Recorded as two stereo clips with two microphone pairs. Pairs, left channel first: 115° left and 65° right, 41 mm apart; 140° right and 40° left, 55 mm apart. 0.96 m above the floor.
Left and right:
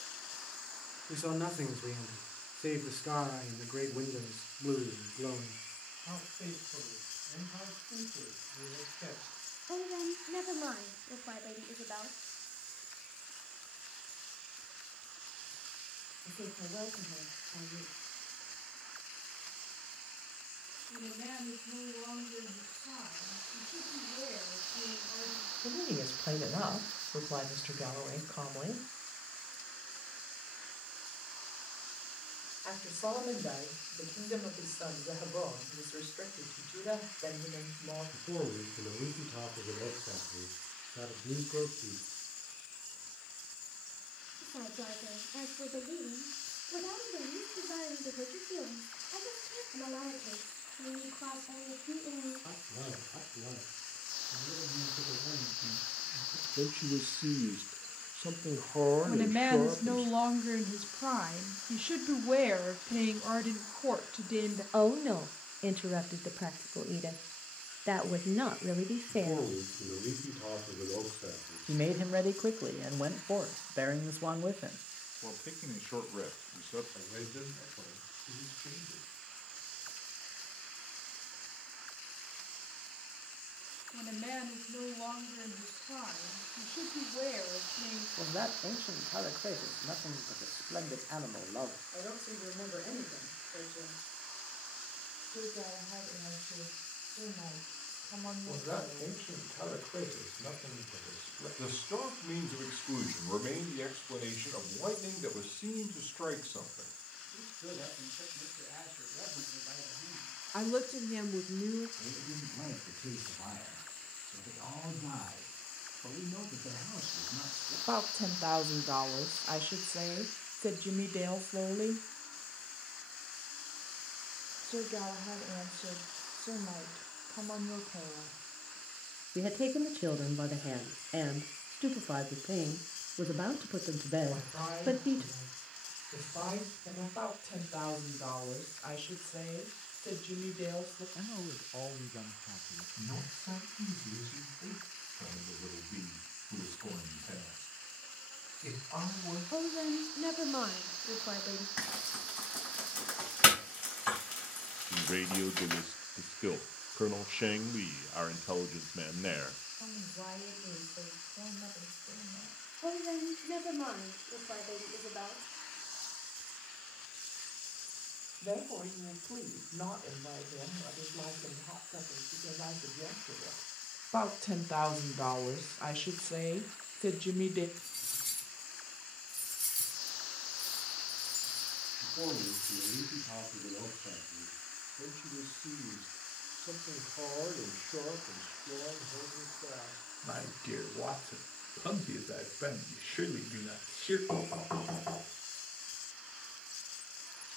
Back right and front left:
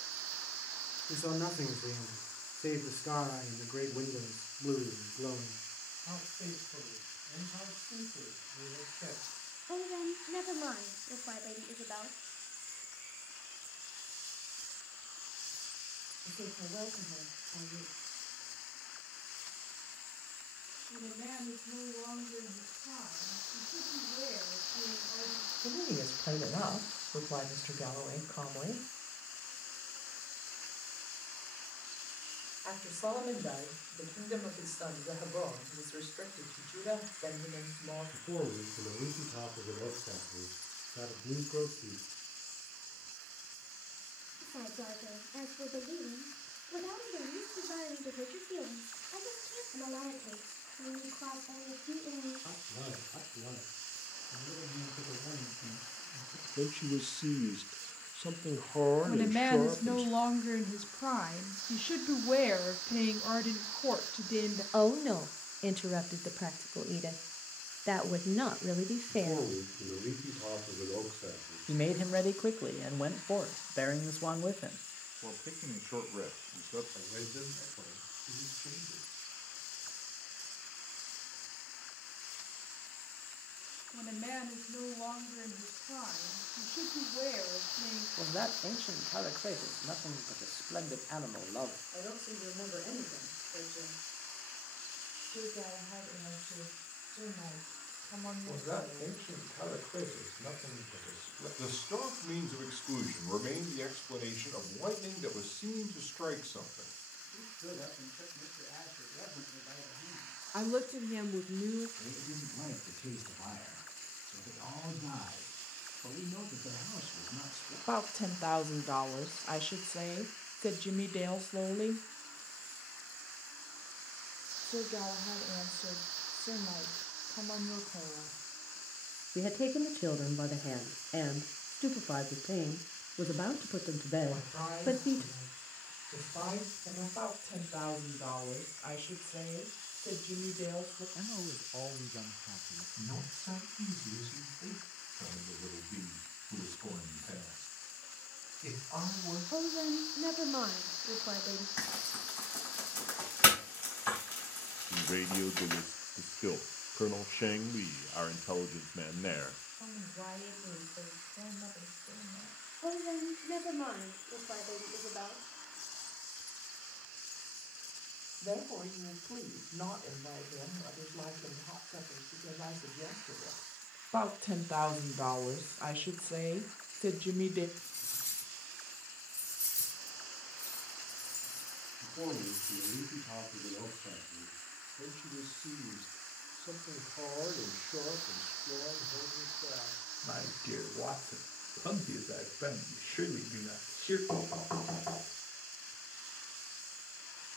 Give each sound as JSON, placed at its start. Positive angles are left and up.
{"t": 1.1, "sound": "a man speaking", "azimuth_deg": -170, "distance_m": 1.4}
{"t": 6.0, "sound": "a man speaking", "azimuth_deg": 60, "distance_m": 2.0}
{"t": 9.7, "sound": "a woman speaking", "azimuth_deg": -30, "distance_m": 0.9}
{"t": 16.2, "sound": "a woman speaking", "azimuth_deg": 60, "distance_m": 1.9}
{"t": 20.9, "sound": "a woman speaking", "azimuth_deg": 180, "distance_m": 3.5}
{"t": 25.6, "sound": "a woman speaking", "azimuth_deg": -135, "distance_m": 1.1}
{"t": 32.6, "sound": "a woman speaking", "azimuth_deg": 135, "distance_m": 4.0}
{"t": 38.1, "sound": "a man speaking", "azimuth_deg": -175, "distance_m": 3.5}
{"t": 44.4, "sound": "a woman speaking", "azimuth_deg": 125, "distance_m": 2.0}
{"t": 49.7, "sound": "a woman speaking", "azimuth_deg": 95, "distance_m": 1.9}
{"t": 52.4, "sound": "a man speaking", "azimuth_deg": 155, "distance_m": 6.0}
{"t": 56.6, "sound": "a man speaking", "azimuth_deg": -40, "distance_m": 0.6}
{"t": 59.1, "sound": "a woman speaking", "azimuth_deg": -85, "distance_m": 0.7}
{"t": 64.7, "sound": "a woman speaking", "azimuth_deg": -40, "distance_m": 0.6}
{"t": 69.1, "sound": "a man speaking", "azimuth_deg": 125, "distance_m": 2.5}
{"t": 71.7, "sound": "a man speaking", "azimuth_deg": -75, "distance_m": 0.6}
{"t": 75.2, "sound": "a man speaking", "azimuth_deg": 35, "distance_m": 0.7}
{"t": 76.9, "sound": "a man speaking", "azimuth_deg": 160, "distance_m": 2.5}
{"t": 83.9, "sound": "a woman speaking", "azimuth_deg": 175, "distance_m": 1.7}
{"t": 88.2, "sound": "a man speaking", "azimuth_deg": -50, "distance_m": 0.8}
{"t": 91.9, "sound": "a woman speaking", "azimuth_deg": 160, "distance_m": 6.5}
{"t": 95.2, "sound": "a woman speaking", "azimuth_deg": 165, "distance_m": 5.5}
{"t": 98.5, "sound": "a man speaking", "azimuth_deg": 160, "distance_m": 3.5}
{"t": 101.6, "sound": "a man speaking", "azimuth_deg": 145, "distance_m": 2.0}
{"t": 107.3, "sound": "a man speaking", "azimuth_deg": 180, "distance_m": 3.5}
{"t": 110.5, "sound": "a woman speaking", "azimuth_deg": 45, "distance_m": 0.7}
{"t": 112.0, "sound": "a man speaking", "azimuth_deg": 130, "distance_m": 4.0}
{"t": 117.9, "sound": "a woman speaking", "azimuth_deg": -65, "distance_m": 0.6}
{"t": 124.6, "sound": "a woman speaking", "azimuth_deg": 175, "distance_m": 1.0}
{"t": 129.3, "sound": "a woman speaking", "azimuth_deg": -100, "distance_m": 0.6}
{"t": 134.3, "sound": "a man speaking", "azimuth_deg": 160, "distance_m": 4.5}
{"t": 137.2, "sound": "a woman speaking", "azimuth_deg": 180, "distance_m": 3.0}
{"t": 141.2, "sound": "a man speaking", "azimuth_deg": 90, "distance_m": 0.5}
{"t": 143.0, "sound": "a man speaking", "azimuth_deg": 140, "distance_m": 5.0}
{"t": 149.5, "sound": "a woman speaking", "azimuth_deg": 35, "distance_m": 0.8}
{"t": 151.8, "sound": "frying", "azimuth_deg": 160, "distance_m": 4.5}
{"t": 154.9, "sound": "a man speaking", "azimuth_deg": -130, "distance_m": 0.5}
{"t": 159.8, "sound": "a woman speaking", "azimuth_deg": 130, "distance_m": 3.5}
{"t": 162.8, "sound": "a woman speaking", "azimuth_deg": 165, "distance_m": 2.5}
{"t": 168.4, "sound": "a woman speaking", "azimuth_deg": 135, "distance_m": 2.5}
{"t": 174.1, "sound": "a woman speaking", "azimuth_deg": 55, "distance_m": 0.9}
{"t": 177.8, "sound": "cutlery clinking", "azimuth_deg": -160, "distance_m": 1.0}
{"t": 182.0, "sound": "a man speaking", "azimuth_deg": 160, "distance_m": 4.5}
{"t": 185.0, "sound": "a man speaking", "azimuth_deg": 110, "distance_m": 1.7}
{"t": 190.2, "sound": "a man speaking", "azimuth_deg": -170, "distance_m": 3.0}
{"t": 194.3, "sound": "knocking", "azimuth_deg": 165, "distance_m": 2.5}